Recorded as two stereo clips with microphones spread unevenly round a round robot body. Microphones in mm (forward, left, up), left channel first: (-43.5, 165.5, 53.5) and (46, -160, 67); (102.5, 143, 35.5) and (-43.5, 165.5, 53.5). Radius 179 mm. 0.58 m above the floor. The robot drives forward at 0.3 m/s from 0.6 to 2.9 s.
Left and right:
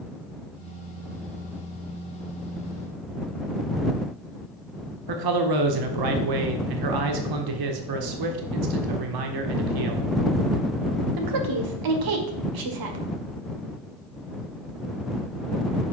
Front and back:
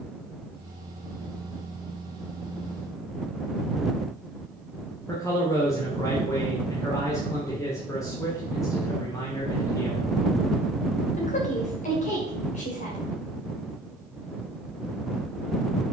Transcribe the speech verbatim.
Her color rose in a bright wave, and her eyes clung to his for a swift instant of reminder and appeal. "A cookies and a cake," she said.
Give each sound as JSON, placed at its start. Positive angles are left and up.
{"t": 5.1, "sound": "a man speaking", "azimuth_deg": -80, "distance_m": 1.5}
{"t": 11.2, "sound": "a woman speaking", "azimuth_deg": -55, "distance_m": 1.9}